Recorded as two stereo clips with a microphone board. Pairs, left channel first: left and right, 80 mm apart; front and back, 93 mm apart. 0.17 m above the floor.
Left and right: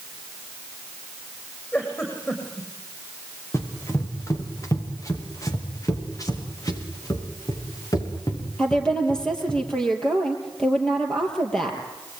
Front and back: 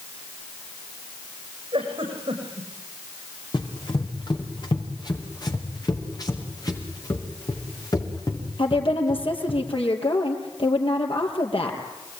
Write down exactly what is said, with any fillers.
Had there been a necessity for your going, they would not have offered that.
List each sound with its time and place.
1.7 s a giggle: 155° left, 6.5 m
3.5 s running footsteps: 35° left, 5 m; by 9.6 s 50° left, 9 m
8.6 s a woman speaking: 10° left, 5 m